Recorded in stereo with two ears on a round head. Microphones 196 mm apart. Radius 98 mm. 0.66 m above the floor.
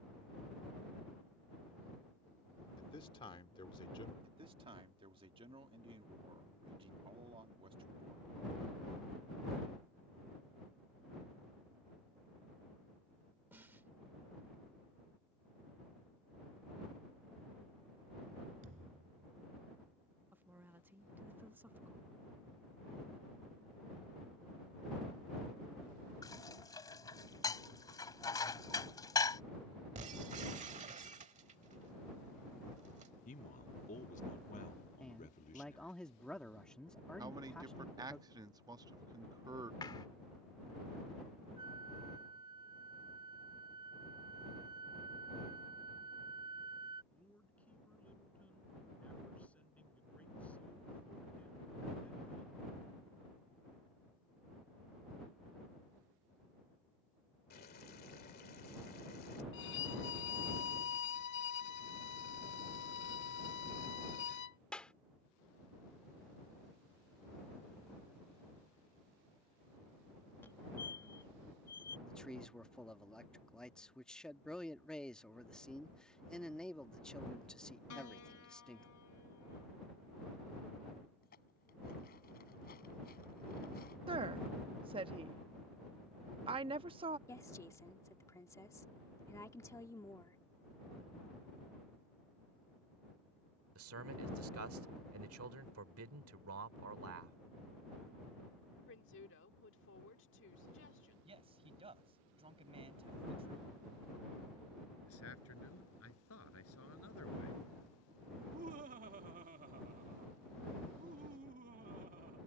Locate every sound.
2.8 s a man speaking: 25° left (ahead or behind)
4.2 s a man speaking: 25° right (ahead or behind)
13.5 s a snare drum: 10° right (ahead or behind)
18.6 s a thud: 35° right (ahead or behind)
20.3 s a woman speaking: 10° right (ahead or behind)
26.2 s dishes clattering: 20° left (ahead or behind)
29.9 s breaking glass: 35° right (ahead or behind)
33.2 s a man speaking: 35° left (ahead or behind)
35.0 s a man speaking: 5° left (ahead or behind)
37.2 s a man speaking: 20° right (ahead or behind)
39.8 s a clap: 20° left (ahead or behind)
41.6 s a flute: 25° right (ahead or behind)
47.1 s a man speaking: 5° left (ahead or behind)
57.5 s boiling: 45° left (ahead or behind)
59.5 s a violin: 60° left (ahead or behind)
64.7 s a clap: 5° left (ahead or behind)
70.4 s a fire alarm: 10° left (ahead or behind)
72.1 s a man speaking: 5° left (ahead or behind)
77.9 s a piano: 75° left (ahead or behind)
81.2 s dishes clattering: 45° left (ahead or behind)
84.1 s a woman speaking: 25° right (ahead or behind)
87.3 s a woman speaking: 15° left (ahead or behind)
93.8 s a man speaking: 75° right (ahead or behind)
98.9 s a woman speaking: 60° left (ahead or behind)
101.2 s a man speaking: 25° right (ahead or behind)
105.0 s a man speaking: 70° left (ahead or behind)
108.4 s laughter: 40° right (ahead or behind)